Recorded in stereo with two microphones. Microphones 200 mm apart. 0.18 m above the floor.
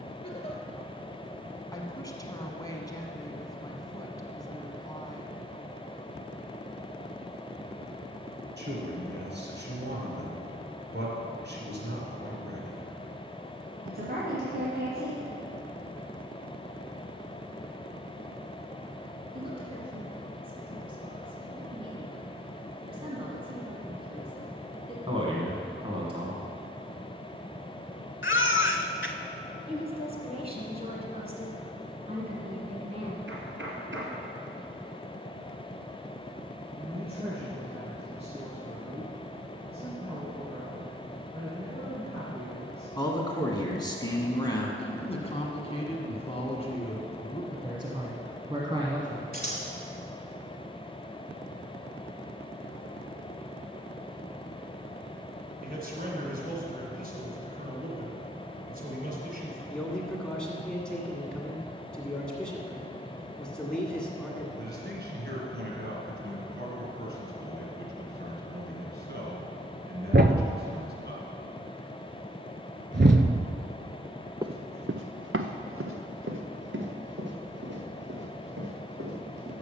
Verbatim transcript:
I pushed her away gently with my foot as I replied. Children, yes, she wanted them, but she was not quite ready. It's a Barbie to their fancy. Hello, Ada. Hello, Tom. In his desperation, George boasted, I'm gonna be a big man. When you treasure the fact that you still feel good, somehow or other, but I've never been happy with. All the courtiers standing around. The complicated mythology of who prepared to fight. We're crying out loud. He had surrendered his holster pistols to Colonel Logan, so he must issue. The only precaution he had taken in coming to the Archbishopric was to leave his archive. The distinction here pointed out between the part of a person's life which concerns only himself and that which concerns others.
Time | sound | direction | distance
0.2 | a giggle | 30° left (ahead or behind) | 1.2 m
1.7 | a woman speaking | 20° left (ahead or behind) | 1.1 m
8.6 | a man speaking | 55° right (ahead or behind) | 2.5 m
13.8 | a woman speaking | 45° right (ahead or behind) | 2.5 m
19.3 | a woman speaking | 25° right (ahead or behind) | 1.6 m
25.1 | a man speaking | 25° right (ahead or behind) | 1.5 m
28.2 | a baby crying | 65° left (ahead or behind) | 0.7 m
29.7 | a woman speaking | 30° right (ahead or behind) | 1.8 m
33.3 | knocking | 65° right (ahead or behind) | 2 m
36.8 | a woman speaking | 30° right (ahead or behind) | 2.5 m
43.0 | a man speaking | 20° left (ahead or behind) | 1.3 m
44.8 | a man speaking | 30° left (ahead or behind) | 1.5 m
47.5 | a man speaking | 20° right (ahead or behind) | 1.1 m
49.3 | scissors | 45° right (ahead or behind) | 1.8 m
55.6 | a man speaking | 45° right (ahead or behind) | 2 m
59.7 | a man speaking | 5° left (ahead or behind) | 1.5 m
64.6 | a man speaking | 50° right (ahead or behind) | 2 m
70.1 | a thud | 55° right (ahead or behind) | 0.5 m
74.4 | running footsteps | 20° right (ahead or behind) | 0.6 m